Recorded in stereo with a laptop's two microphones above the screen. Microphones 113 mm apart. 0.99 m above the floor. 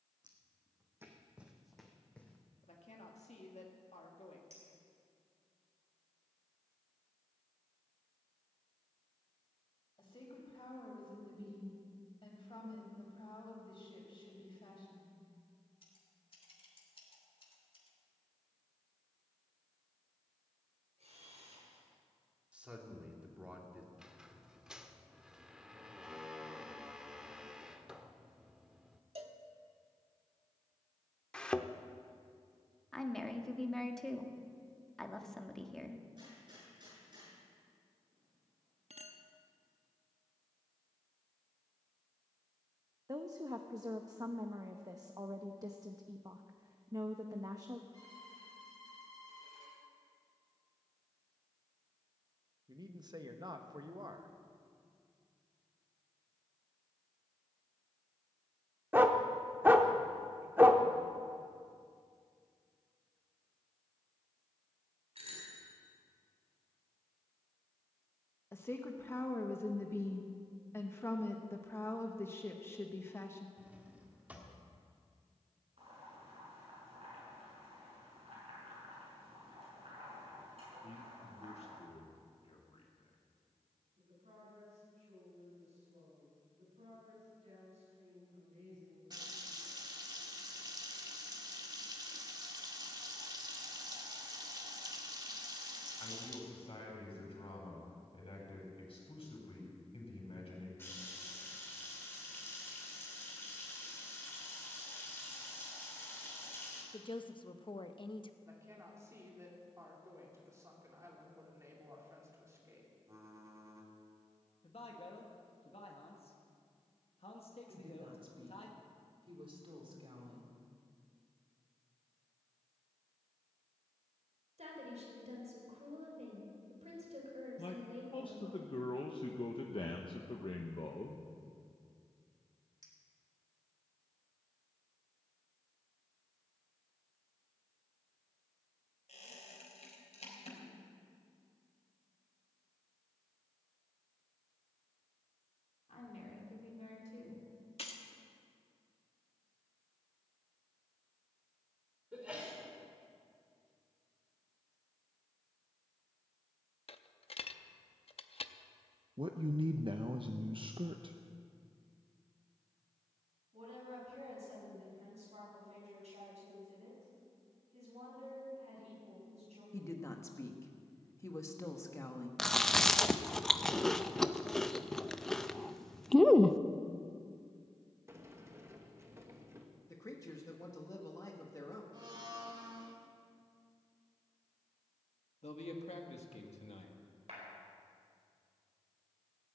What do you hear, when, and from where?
0.2 s footsteps: 40° right (ahead or behind), 3 m; by 2.4 s 15° left (ahead or behind), 3 m
2.6 s a woman speaking: 75° left (ahead or behind), 1.8 m
4.5 s a clink: 80° right, 4.5 m
10.0 s a woman speaking: 50° left (ahead or behind), 5 m
15.8 s scissors: 55° left (ahead or behind), 3 m
21.0 s a camera shutter: 70° right (ahead or behind), 7 m
22.5 s a man speaking: 10° right (ahead or behind), 2.5 m
23.9 s a squeak: 5° right (ahead or behind), 1.1 m
29.1 s a cowbell: 60° right (ahead or behind), 1.2 m
31.3 s a thud: 10° left (ahead or behind), 0.6 m
32.9 s a woman speaking: 5° left (ahead or behind), 1.5 m
36.2 s a gunshot: 45° right (ahead or behind), 6.5 m
38.9 s a clink: 70° right (ahead or behind), 0.9 m
43.1 s a woman speaking: 30° right (ahead or behind), 0.8 m
47.9 s a violin: 40° left (ahead or behind), 5 m
52.7 s a man speaking: 35° right (ahead or behind), 1.2 m
58.9 s a dog barking: 15° right (ahead or behind), 0.8 m
65.2 s a bicycle bell: 60° right (ahead or behind), 6 m
68.5 s a woman speaking: 20° left (ahead or behind), 0.8 m
73.6 s a drawer: 15° right (ahead or behind), 1.4 m
75.8 s boiling: 65° right (ahead or behind), 6.5 m
80.8 s a man speaking: 65° left (ahead or behind), 1.9 m
84.0 s a woman speaking: 90° right, 7.5 m
89.1 s a running tap: 35° right (ahead or behind), 1.6 m
96.0 s a man speaking: 55° left (ahead or behind), 5 m
100.8 s a running tap: 20° left (ahead or behind), 2.5 m
106.9 s a woman speaking: 45° left (ahead or behind), 0.6 m
108.4 s a woman speaking: 25° right (ahead or behind), 2.5 m
113.1 s typing on a keyboard: 30° right (ahead or behind), 3 m
114.6 s a man speaking: 60° left (ahead or behind), 1.6 m
117.7 s a woman speaking: 50° right (ahead or behind), 3.5 m
124.6 s a woman speaking: 80° right, 3.5 m
127.6 s a man speaking: 45° left (ahead or behind), 1.0 m
132.8 s a clink: 30° right (ahead or behind), 1.6 m
139.1 s a squeak: 75° left (ahead or behind), 3.5 m
145.9 s a woman speaking: 80° left, 3 m
147.8 s keys jangling: 60° left (ahead or behind), 1.5 m
152.1 s a sneeze: 10° right (ahead or behind), 3.5 m
156.9 s a dropped coin: 60° left (ahead or behind), 0.6 m
159.2 s a man speaking: 50° right (ahead or behind), 0.6 m
163.5 s a woman speaking: 75° right (ahead or behind), 7 m
169.7 s a woman speaking: 25° left (ahead or behind), 1.1 m
172.4 s chewing: 5° left (ahead or behind), 0.6 m
178.1 s a sliding door: 25° right (ahead or behind), 1.0 m
179.9 s a man speaking: 30° left (ahead or behind), 1.3 m
181.9 s a blender: 40° right (ahead or behind), 1.5 m
185.4 s a man speaking: 70° left (ahead or behind), 1.6 m
187.3 s a clap: 70° right (ahead or behind), 4 m